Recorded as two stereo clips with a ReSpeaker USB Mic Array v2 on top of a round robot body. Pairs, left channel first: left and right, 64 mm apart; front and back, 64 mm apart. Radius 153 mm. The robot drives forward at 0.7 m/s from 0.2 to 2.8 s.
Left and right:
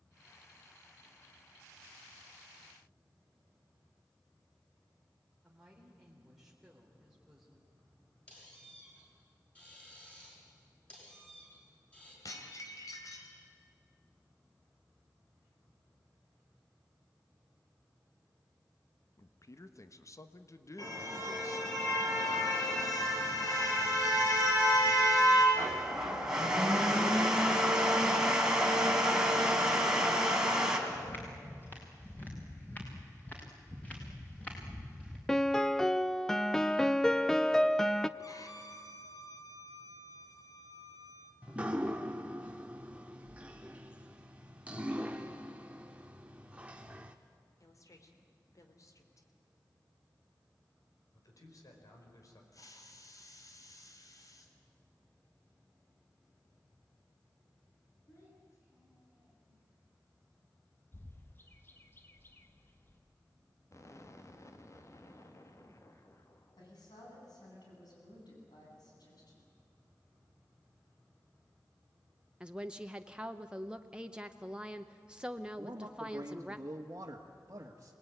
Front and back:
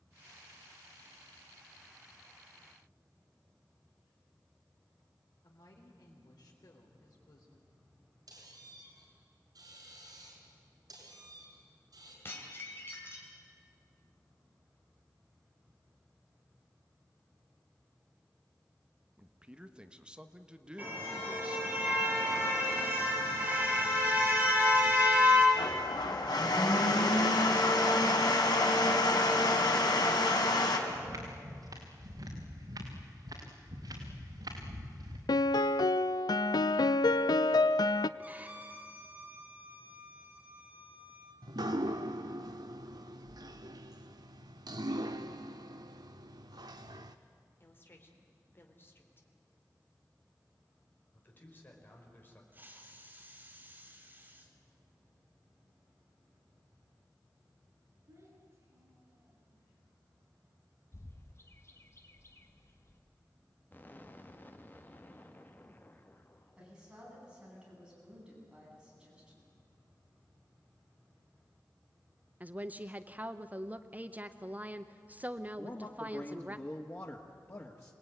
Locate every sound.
5.4 s a woman speaking: 5° right, 4 m
8.3 s a squeak: 160° left, 6.5 m
12.2 s dishes clattering: 55° left, 3.5 m
19.2 s a man speaking: 105° left, 1.5 m
20.8 s a car horn: 115° left, 7.5 m
25.6 s a blender: 10° right, 3 m
30.9 s footsteps: 145° left, 5.5 m; by 35.2 s 165° left, 4 m
35.3 s a piano: 5° left, 0.5 m
38.2 s a violin: 115° left, 2.5 m
41.4 s dripping: 165° right, 0.6 m
47.6 s a woman speaking: 55° left, 3.5 m
51.1 s a man speaking: 60° left, 5 m
52.5 s a hiss: 115° left, 3 m
58.1 s a child speaking: 130° left, 8.5 m
60.9 s a bird: 40° left, 2 m
63.7 s an explosion: 55° left, 2 m
66.6 s a woman speaking: 100° left, 9.5 m
72.4 s a woman speaking: 150° right, 1.0 m
75.6 s a man speaking: 50° right, 1.8 m